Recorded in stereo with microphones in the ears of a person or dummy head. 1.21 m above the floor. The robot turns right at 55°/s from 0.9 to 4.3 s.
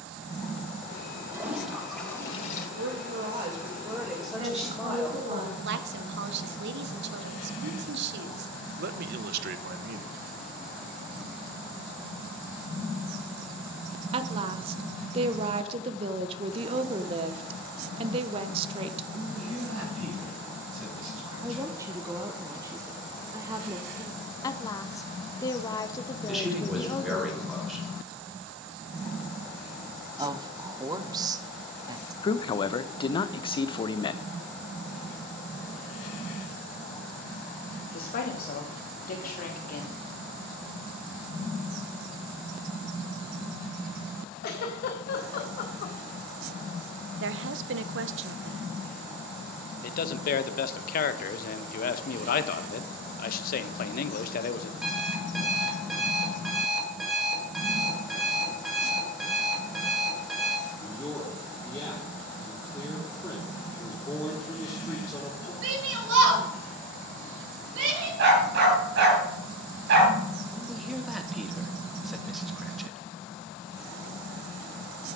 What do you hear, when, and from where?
1.3 s a toilet flushing: 25° right, 2.5 m; by 2.7 s 50° left, 2.5 m
2.8 s a woman speaking: 85° right, 5 m; by 5.2 s straight ahead, 5 m
4.3 s a woman speaking: 40° right (ahead or behind), 6.5 m
5.7 s a woman speaking: 70° right (ahead or behind), 1.1 m
8.8 s a man speaking: 60° right (ahead or behind), 0.8 m
14.1 s a woman speaking: 35° right (ahead or behind), 0.8 m
19.1 s a man speaking: 85° right, 6.5 m
21.4 s a woman speaking: 15° right (ahead or behind), 0.7 m
24.4 s a woman speaking: 25° left (ahead or behind), 0.8 m
26.3 s a man speaking: 5° right (ahead or behind), 4.5 m
30.2 s a woman speaking: 20° right (ahead or behind), 0.6 m
32.2 s a man speaking: 35° left (ahead or behind), 0.6 m
37.9 s a woman speaking: 60° left (ahead or behind), 2.5 m
44.4 s a giggle: 60° left (ahead or behind), 2 m
47.2 s a woman speaking: 65° right (ahead or behind), 0.5 m
49.8 s a man speaking: 50° left (ahead or behind), 1.0 m
54.8 s an alarm clock: 5° left (ahead or behind), 6 m
60.7 s a man speaking: 20° left (ahead or behind), 4 m
65.6 s a shout: 75° right (ahead or behind), 5.5 m
68.2 s a dog barking: 70° right (ahead or behind), 3.5 m
70.5 s a man speaking: 5° right (ahead or behind), 1.8 m